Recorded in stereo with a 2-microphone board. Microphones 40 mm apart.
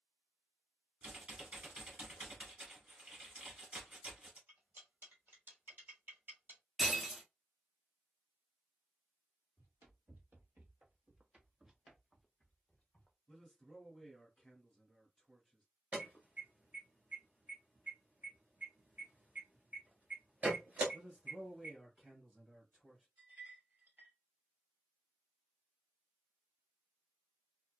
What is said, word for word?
Let us throw away our candles and our torches. Let us throw away our candles and our torches.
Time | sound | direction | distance
1.0 | typing on a keyboard | 30° right (ahead or behind) | 1.4 m
4.5 | cutlery clinking | 55° right (ahead or behind) | 1.7 m
6.8 | breaking glass | 5° left (ahead or behind) | 0.7 m
9.6 | running footsteps | 60° right (ahead or behind) | 1.4 m
13.3 | a man speaking | 15° left (ahead or behind) | 1.3 m
15.9 | an alarm | 40° right (ahead or behind) | 1.3 m
20.9 | a man speaking | 20° right (ahead or behind) | 1.4 m
23.2 | a clink | 45° right (ahead or behind) | 1.8 m